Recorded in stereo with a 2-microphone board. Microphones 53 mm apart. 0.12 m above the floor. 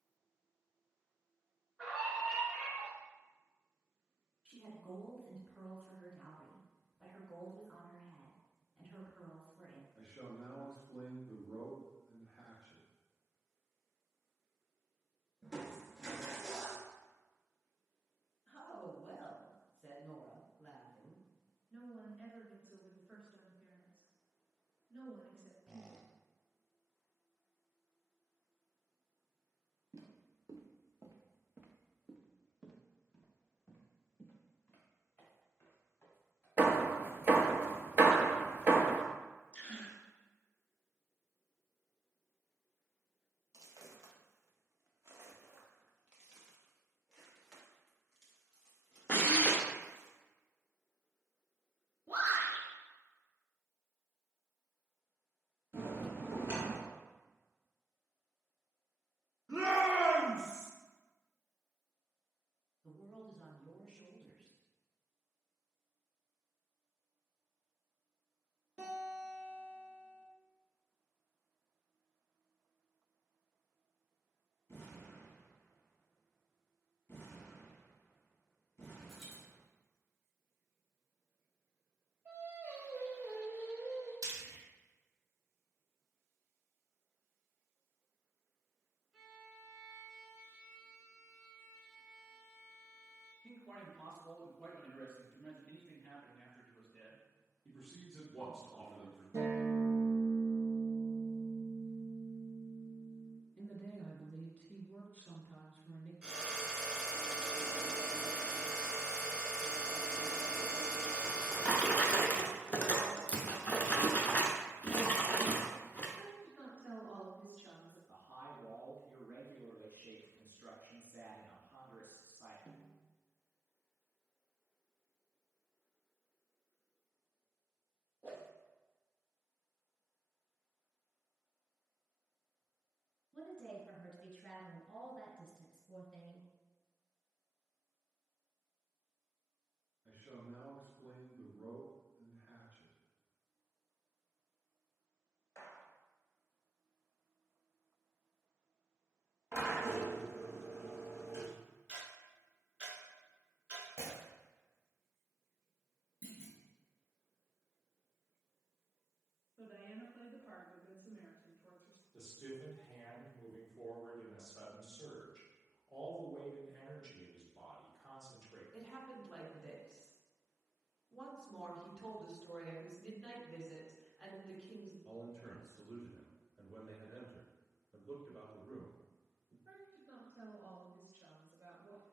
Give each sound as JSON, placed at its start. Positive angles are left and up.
{"t": 1.8, "sound": "a scream", "side_deg": 10, "distance_m": 1.8}
{"t": 4.5, "sound": "a woman speaking", "side_deg": -15, "distance_m": 1.2}
{"t": 9.9, "sound": "a man speaking", "side_deg": 5, "distance_m": 1.9}
{"t": 15.4, "sound": "crushing", "side_deg": -15, "distance_m": 1.0}
{"t": 18.5, "sound": "a woman speaking", "side_deg": 25, "distance_m": 1.3}
{"t": 21.7, "sound": "a woman speaking", "side_deg": -15, "distance_m": 1.6}
{"t": 25.7, "sound": "a squeak", "side_deg": -10, "distance_m": 0.6}
{"t": 29.9, "sound": "footsteps", "side_deg": -85, "distance_m": 1.0}
{"t": 36.6, "sound": "hammering", "side_deg": -35, "distance_m": 0.6}
{"t": 39.5, "sound": "a gasp", "side_deg": 25, "distance_m": 0.6}
{"t": 43.5, "sound": "footsteps", "side_deg": -80, "distance_m": 1.3}
{"t": 49.1, "sound": "a drill", "side_deg": 30, "distance_m": 0.6}
{"t": 52.1, "sound": "a shout", "side_deg": -25, "distance_m": 1.9}
{"t": 55.7, "sound": "a bell", "side_deg": -45, "distance_m": 1.9}
{"t": 59.5, "sound": "a shout", "side_deg": -10, "distance_m": 1.5}
{"t": 62.8, "sound": "a man speaking", "side_deg": 20, "distance_m": 1.2}
{"t": 68.8, "sound": "a guitar", "side_deg": -15, "distance_m": 1.1}
{"t": 74.7, "sound": "an explosion", "side_deg": 40, "distance_m": 1.6}
{"t": 79.1, "sound": "a dropped coin", "side_deg": 0, "distance_m": 1.8}
{"t": 82.2, "sound": "singing", "side_deg": -30, "distance_m": 1.5}
{"t": 84.2, "sound": "frying", "side_deg": -75, "distance_m": 1.1}
{"t": 89.1, "sound": "a violin", "side_deg": 0, "distance_m": 1.1}
{"t": 93.4, "sound": "a man speaking", "side_deg": 20, "distance_m": 1.7}
{"t": 97.7, "sound": "a man speaking", "side_deg": 5, "distance_m": 1.5}
{"t": 99.3, "sound": "a guitar", "side_deg": -65, "distance_m": 1.7}
{"t": 103.6, "sound": "a woman speaking", "side_deg": 30, "distance_m": 1.4}
{"t": 106.2, "sound": "a drill", "side_deg": -10, "distance_m": 1.0}
{"t": 111.2, "sound": "a drawer", "side_deg": 30, "distance_m": 0.5}
{"t": 116.2, "sound": "a woman speaking", "side_deg": -25, "distance_m": 1.4}
{"t": 118.1, "sound": "a man speaking", "side_deg": -35, "distance_m": 1.7}
{"t": 122.7, "sound": "a snare drum", "side_deg": -15, "distance_m": 0.5}
{"t": 128.2, "sound": "a whoosh", "side_deg": -20, "distance_m": 0.8}
{"t": 133.3, "sound": "a woman speaking", "side_deg": 15, "distance_m": 1.2}
{"t": 140.1, "sound": "a man speaking", "side_deg": -25, "distance_m": 1.5}
{"t": 145.6, "sound": "a gunshot", "side_deg": 50, "distance_m": 0.8}
{"t": 149.5, "sound": "a drill", "side_deg": -55, "distance_m": 1.8}
{"t": 151.9, "sound": "ticking", "side_deg": -25, "distance_m": 1.2}
{"t": 154.0, "sound": "breaking glass", "side_deg": -55, "distance_m": 1.1}
{"t": 156.2, "sound": "a clunk", "side_deg": 30, "distance_m": 1.5}
{"t": 159.6, "sound": "a woman speaking", "side_deg": -30, "distance_m": 1.7}
{"t": 162.1, "sound": "a man speaking", "side_deg": 10, "distance_m": 1.5}
{"t": 168.7, "sound": "a woman speaking", "side_deg": 15, "distance_m": 1.1}
{"t": 175.1, "sound": "a man speaking", "side_deg": -5, "distance_m": 1.8}
{"t": 179.7, "sound": "a woman speaking", "side_deg": -35, "distance_m": 1.9}